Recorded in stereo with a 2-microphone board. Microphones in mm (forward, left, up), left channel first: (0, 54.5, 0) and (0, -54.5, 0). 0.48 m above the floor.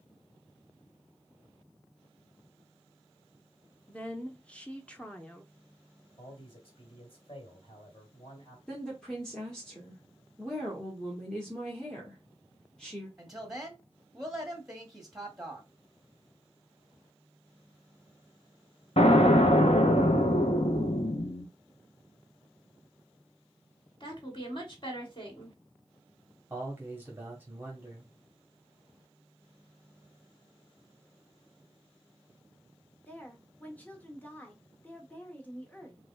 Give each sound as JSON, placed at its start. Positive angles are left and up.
{"t": 3.9, "sound": "a woman speaking", "side_deg": 10, "distance_m": 0.7}
{"t": 6.2, "sound": "a man speaking", "side_deg": 55, "distance_m": 1.7}
{"t": 8.7, "sound": "a woman speaking", "side_deg": 5, "distance_m": 1.1}
{"t": 13.2, "sound": "a woman speaking", "side_deg": -5, "distance_m": 1.0}
{"t": 19.0, "sound": "an explosion", "side_deg": 65, "distance_m": 0.6}
{"t": 24.0, "sound": "a woman speaking", "side_deg": 45, "distance_m": 1.8}
{"t": 26.5, "sound": "a man speaking", "side_deg": -15, "distance_m": 1.2}
{"t": 33.1, "sound": "a woman speaking", "side_deg": 15, "distance_m": 0.9}